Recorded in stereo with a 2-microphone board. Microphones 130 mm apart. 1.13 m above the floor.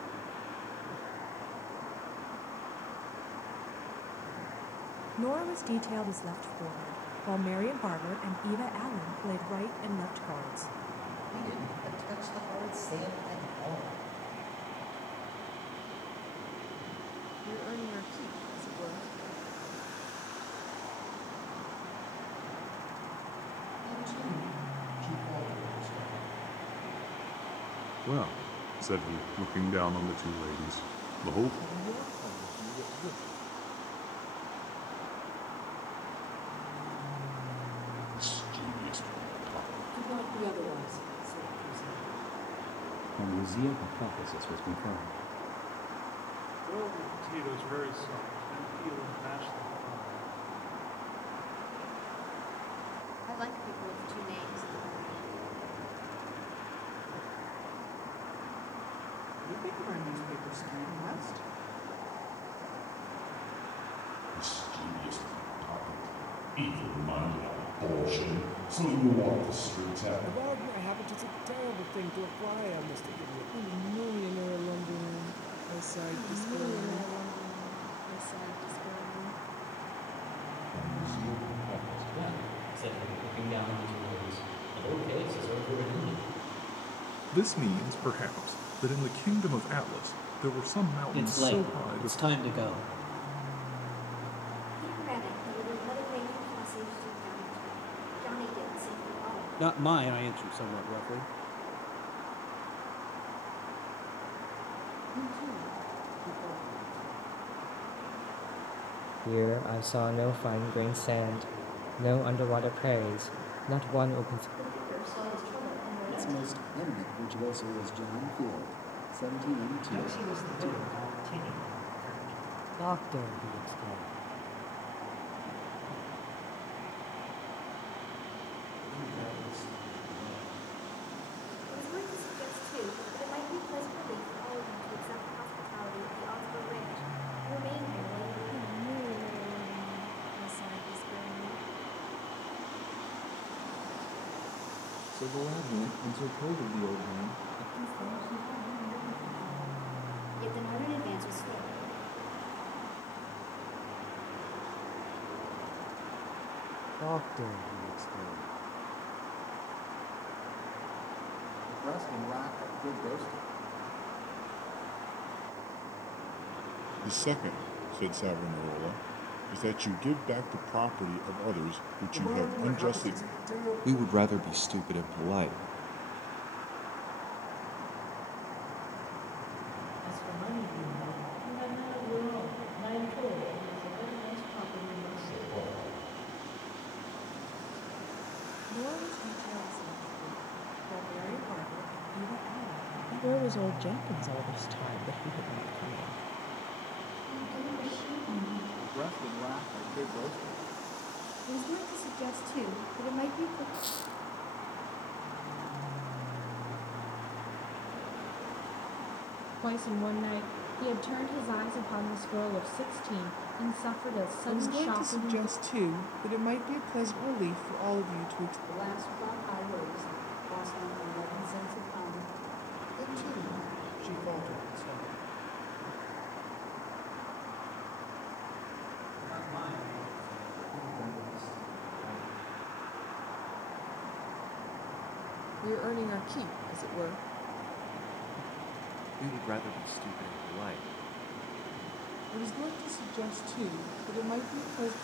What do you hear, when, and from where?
5.2 s a woman speaking: 15° left (ahead or behind), 0.8 m
11.3 s a man speaking: 25° right (ahead or behind), 5 m
17.4 s a woman speaking: 25° left (ahead or behind), 0.8 m
23.9 s a man speaking: 50° right (ahead or behind), 6 m
28.1 s a man speaking: 25° right (ahead or behind), 0.8 m
31.6 s a man speaking: 65° left (ahead or behind), 1.1 m
38.1 s a man speaking: 40° right (ahead or behind), 2 m
39.8 s a woman speaking: 45° right (ahead or behind), 3.5 m
43.2 s a man speaking: 80° left, 0.9 m
46.7 s a man speaking: 10° right (ahead or behind), 3.5 m
53.3 s a woman speaking: 5° right (ahead or behind), 2.5 m
59.4 s a woman speaking: 25° right (ahead or behind), 3 m
64.3 s a man speaking: 65° right (ahead or behind), 6 m
70.3 s a man speaking: 65° right (ahead or behind), 0.6 m
73.5 s a woman speaking: 55° right (ahead or behind), 0.7 m
76.1 s a woman speaking: 35° left (ahead or behind), 1.3 m
80.7 s a man speaking: 20° left (ahead or behind), 6 m
82.1 s a man speaking: 80° right, 7 m
87.3 s a man speaking: 20° left (ahead or behind), 0.9 m
91.1 s a man speaking: 45° right (ahead or behind), 1.9 m
94.8 s a woman speaking: 15° right (ahead or behind), 5 m
99.6 s a man speaking: 55° left (ahead or behind), 0.7 m
105.1 s a man speaking: 35° right (ahead or behind), 2.5 m
109.2 s a man speaking: 40° left (ahead or behind), 0.6 m
114.6 s a woman speaking: 55° right (ahead or behind), 4.5 m
116.1 s a man speaking: 45° left (ahead or behind), 1.6 m
119.8 s a man speaking: 5° left (ahead or behind), 8.5 m
122.8 s a man speaking: 10° left (ahead or behind), 0.5 m
128.9 s a man speaking: 60° right (ahead or behind), 8.5 m
131.7 s a woman speaking: 10° left (ahead or behind), 3.5 m
138.5 s a woman speaking: 20° right (ahead or behind), 1.2 m
145.1 s a man speaking: 40° left (ahead or behind), 1.1 m
147.7 s a woman speaking: 5° left (ahead or behind), 8.5 m
150.4 s a woman speaking: 70° left (ahead or behind), 2.5 m
157.0 s a man speaking: 20° left (ahead or behind), 0.6 m
161.7 s a man speaking: centre (ahead or behind), 2.5 m
167.1 s a man speaking: 70° right (ahead or behind), 0.5 m
172.1 s a man speaking: 25° left (ahead or behind), 1.7 m
173.8 s a man speaking: 55° right (ahead or behind), 0.6 m
180.0 s a woman speaking: 30° left (ahead or behind), 7 m
185.2 s a man speaking: 35° left (ahead or behind), 6.5 m
188.7 s a woman speaking: 15° left (ahead or behind), 2 m
193.1 s a woman speaking: 50° left (ahead or behind), 0.6 m
197.3 s a woman speaking: 40° right (ahead or behind), 8 m
198.8 s a man speaking: 10° right (ahead or behind), 1.7 m
201.5 s a woman speaking: 80° left, 1.4 m
203.7 s a squeak: 40° left (ahead or behind), 1.2 m
209.6 s a woman speaking: 35° left (ahead or behind), 1.0 m
214.5 s a woman speaking: 75° right (ahead or behind), 0.8 m
218.7 s a woman speaking: 40° left (ahead or behind), 4.5 m
223.0 s a man speaking: 80° left, 4 m
229.3 s a man speaking: 20° right (ahead or behind), 9.5 m
230.7 s a man speaking: 15° right (ahead or behind), 4.5 m
235.6 s a woman speaking: 30° left (ahead or behind), 0.6 m
239.2 s a man speaking: 10° left (ahead or behind), 0.9 m
242.3 s a woman speaking: 40° right (ahead or behind), 1.5 m